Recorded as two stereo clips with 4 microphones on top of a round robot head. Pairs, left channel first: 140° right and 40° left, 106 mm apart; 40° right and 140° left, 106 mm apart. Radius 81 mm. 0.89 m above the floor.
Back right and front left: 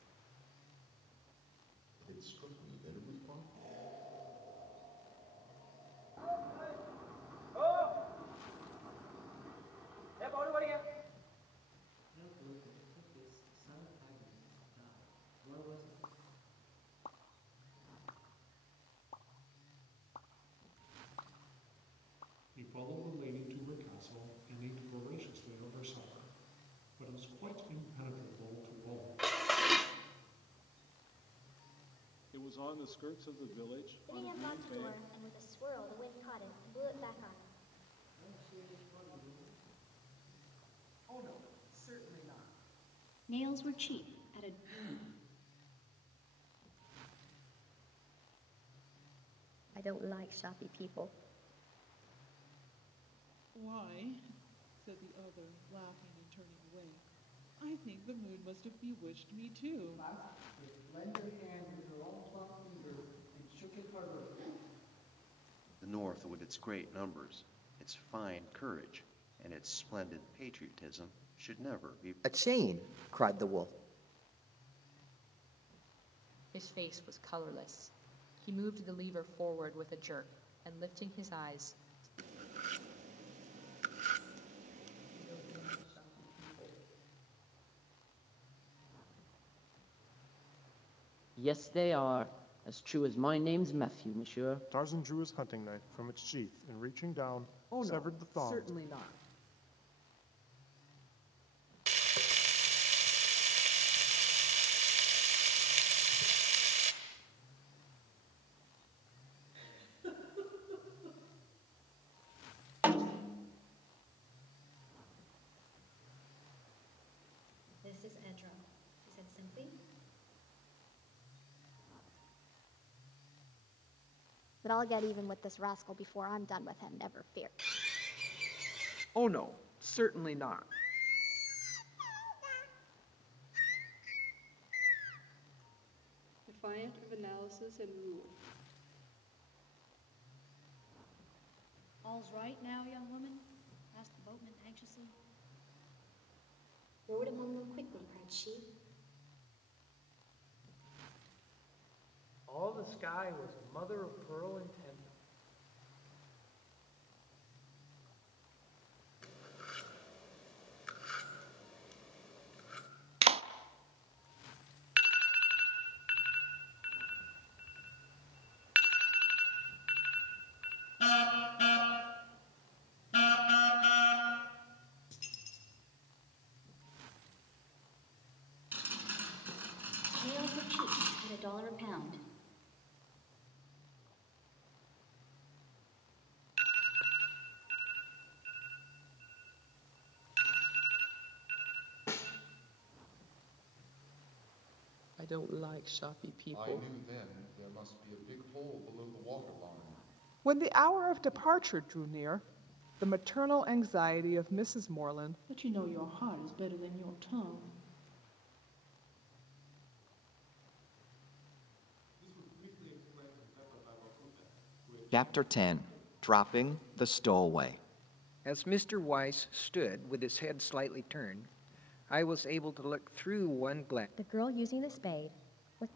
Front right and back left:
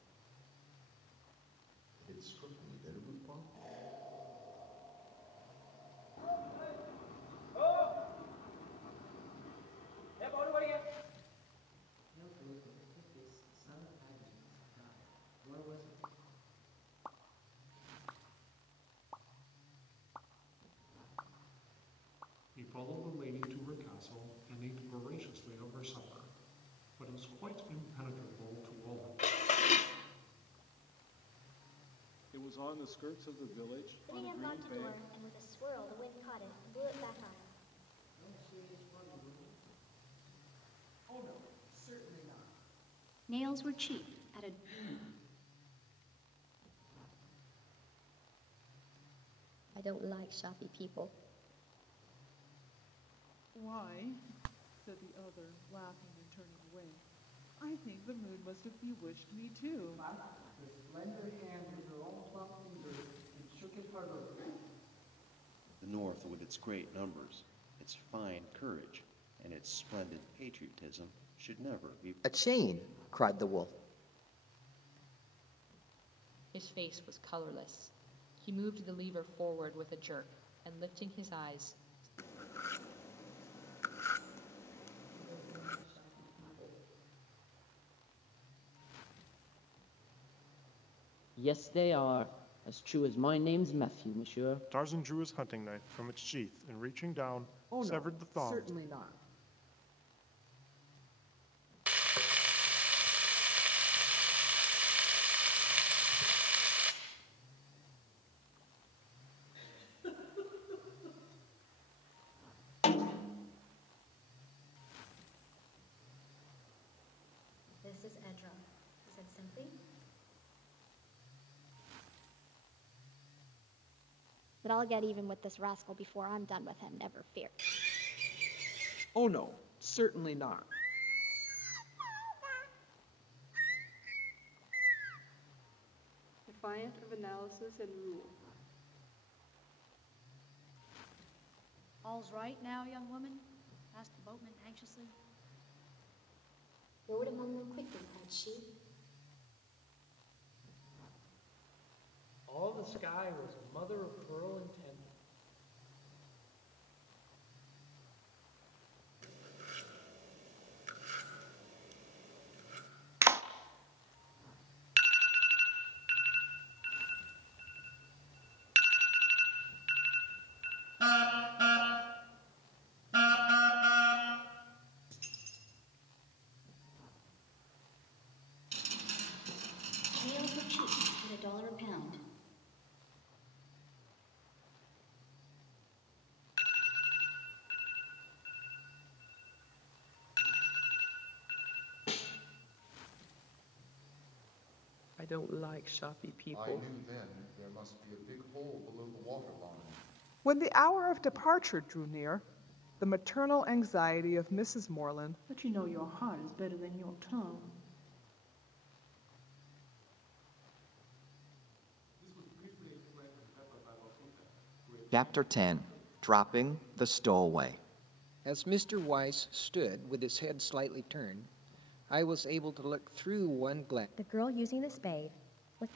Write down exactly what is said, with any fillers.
It struck me that it was possible. Elko connected his salad packaging to the guy. Where was it? He followed the lady to her castle and ate voraciously of her supper, but was quite impenetrable to Olaf. It was on the skirts of the village, on a green bank. The door, and with a swirl, the wind caught it and blew it back on him. Don't see this body moving. Oh no, certainly not. Nails were cheap at a... I don't like shoppy people. Why? Said the other, laughing and turning away. I think the moon must have bewitched me too. Mama just blended her hand with her own plump fingers and shook it for her. The North, with its great numbers, its fine courage, and its splendid patriotism, should never be... A chain! Cried the wolf. His face was colorless. He moved the lever forward with a jerk, and lifting his eyes... Yes, they are. As true as my name's Matthew, monsieur. Tarzan drew his hunting knife from its sheath and, reaching down, oh, severed no, the thong. Certainly not. This is Edra, he said simply. But I'll get even with this rascal before I'm done with him, never fear. Oh no, certainly not. Defiant of analysis and rule. All's right now, young woman? Asked the boatman anxiously. Throw it among them quickly, cried she. All the sky was mother of pearl and tender. Nails were cheap at a dollar a pound. I don't like shoppy people. I knew then there must be a big hole below the waterline. When the hour of departure drew near, the maternal anxiety of Missus Moreland... But you know your heart is better than your tongue. This was briefly explained and prepared by Bakupe. Chapter ten. Dropping the Stowaway. As Mister Weiss stood with his head slightly turned, I was able to look through one glance. The girl using the spade was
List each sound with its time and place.
2.0 s a man speaking: 90° left, 5 m; by 3.4 s 75° left, 4 m
3.5 s an explosion: 45° left, 8.5 m
6.2 s a shout: 35° right, 2 m
12.0 s a man speaking: 85° left, 9.5 m
16.0 s a pop: 135° right, 1.5 m
22.6 s a man speaking: 55° left, 8 m
29.2 s dishes clattering: 50° right, 1.2 m
32.3 s a man speaking: 95° right, 1.9 m
34.1 s a woman speaking: 90° right, 4 m
38.2 s a man speaking: 5° left, 9 m
41.1 s a woman speaking: 105° left, 7 m
43.3 s a woman speaking: 130° right, 3 m
44.6 s a gasp: 20° right, 8.5 m
49.8 s a woman speaking: 105° left, 1.3 m
53.5 s a woman speaking: 25° left, 1.6 m
59.8 s a man speaking: straight behind, 8 m
64.3 s a whoosh: 30° left, 5 m
65.8 s a man speaking: 125° left, 1.4 m
72.2 s a man speaking: 5° right, 0.9 m
76.5 s a woman speaking: 95° left, 1.3 m
82.2 s cutlery clinking: 30° left, 0.5 m
85.2 s a woman speaking: 120° left, 5.5 m
91.4 s a woman speaking: 55° right, 0.6 m
94.7 s a man speaking: 125° right, 0.6 m
97.7 s a woman speaking: straight behind, 1.0 m
101.9 s frying: 60° left, 1.7 m
109.5 s a giggle: 5° left, 8.5 m
112.8 s a snare drum: 35° right, 2.5 m
117.8 s a woman speaking: 30° left, 4 m
124.6 s a woman speaking: 170° left, 0.6 m
127.6 s a bird: 125° left, 1.0 m
129.2 s a woman speaking: 60° right, 0.8 m
130.7 s singing: 145° right, 1.0 m
136.5 s a woman speaking: 35° left, 2.0 m
142.0 s a woman speaking: 135° right, 1.9 m
147.1 s a woman speaking: 10° left, 4 m
152.5 s a man speaking: 65° right, 4 m
159.2 s cutlery clinking: 135° left, 3 m
163.2 s a clap: 70° left, 0.8 m
165.0 s an alarm: 120° left, 4 m
171.0 s a car horn: 165° right, 7 m
175.1 s a dropped coin: 150° right, 4 m
178.7 s dripping: 115° left, 4.5 m
180.2 s a woman speaking: 40° right, 4.5 m
186.6 s an alarm: 15° left, 9 m
192.1 s a snare drum: 70° right, 1.3 m
195.2 s a woman speaking: 25° left, 1.0 m
196.5 s a man speaking: 85° left, 4.5 m
200.4 s a woman speaking: 10° left, 0.5 m
205.5 s a woman speaking: 70° left, 2.5 m
212.2 s a man speaking: 80° left, 8.5 m
215.1 s a man speaking: straight behind, 0.6 m
218.4 s a man speaking: 150° left, 0.5 m
224.2 s a woman speaking: 95° right, 0.8 m